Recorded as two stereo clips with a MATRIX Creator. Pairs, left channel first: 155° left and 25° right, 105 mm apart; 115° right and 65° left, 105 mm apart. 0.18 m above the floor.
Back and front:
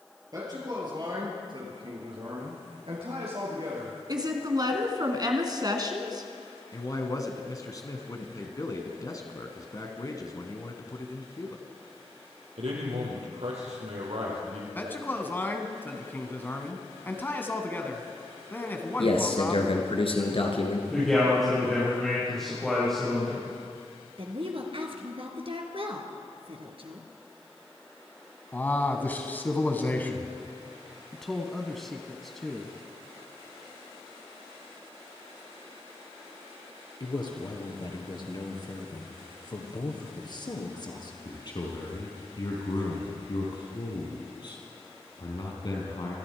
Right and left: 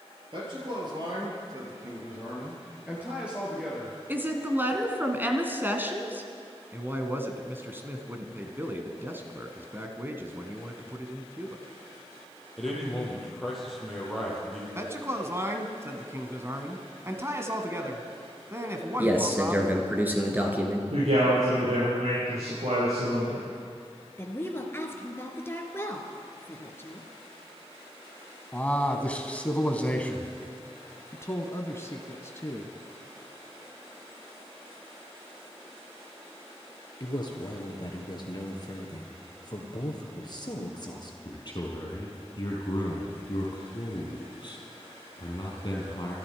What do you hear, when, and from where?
0.3 s a man speaking: 30° left, 4.5 m; by 4.0 s 25° right, 3.5 m
4.1 s a woman speaking: 5° left, 1.8 m
6.7 s a man speaking: 125° left, 1.7 m
12.6 s a man speaking: 20° right, 5 m
14.8 s a man speaking: 105° left, 1.5 m
19.0 s a man speaking: 140° left, 2.5 m
20.9 s a man speaking: 70° left, 5.5 m
24.2 s a woman speaking: 45° right, 2.5 m
28.5 s a man speaking: 165° right, 1.5 m
31.1 s a man speaking: 120° right, 1.2 m
37.0 s a man speaking: 160° right, 2.5 m
41.2 s a man speaking: 155° right, 4.5 m